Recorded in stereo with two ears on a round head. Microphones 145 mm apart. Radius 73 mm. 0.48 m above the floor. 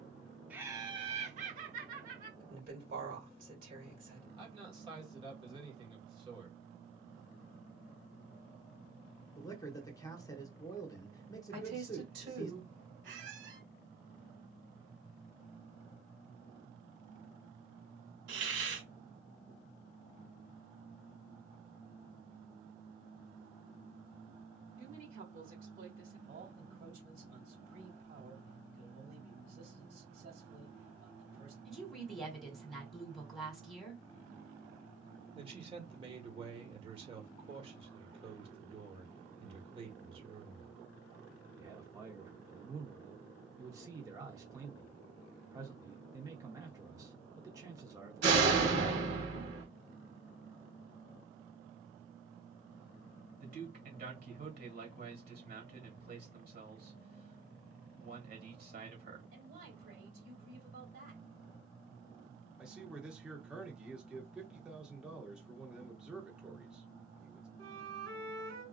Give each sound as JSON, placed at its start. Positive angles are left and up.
{"t": 0.5, "sound": "laughter", "side_deg": -10, "distance_m": 0.8}
{"t": 2.4, "sound": "a woman speaking", "side_deg": -55, "distance_m": 2.5}
{"t": 4.4, "sound": "a man speaking", "side_deg": -30, "distance_m": 1.4}
{"t": 9.4, "sound": "a man speaking", "side_deg": 20, "distance_m": 0.9}
{"t": 11.5, "sound": "a woman speaking", "side_deg": -60, "distance_m": 2.0}
{"t": 13.0, "sound": "a squeak", "side_deg": -70, "distance_m": 1.4}
{"t": 18.3, "sound": "a hiss", "side_deg": -75, "distance_m": 2.0}
{"t": 24.8, "sound": "a woman speaking", "side_deg": -55, "distance_m": 2.0}
{"t": 26.3, "sound": "a man speaking", "side_deg": -60, "distance_m": 2.5}
{"t": 31.6, "sound": "a woman speaking", "side_deg": 0, "distance_m": 1.7}
{"t": 35.4, "sound": "a man speaking", "side_deg": -35, "distance_m": 1.3}
{"t": 41.5, "sound": "a man speaking", "side_deg": -20, "distance_m": 0.7}
{"t": 48.2, "sound": "a door slam", "side_deg": -70, "distance_m": 2.0}
{"t": 53.4, "sound": "a man speaking", "side_deg": -60, "distance_m": 2.0}
{"t": 59.3, "sound": "a woman speaking", "side_deg": -60, "distance_m": 2.5}
{"t": 62.6, "sound": "a man speaking", "side_deg": -5, "distance_m": 0.7}
{"t": 67.6, "sound": "a flute", "side_deg": -85, "distance_m": 2.5}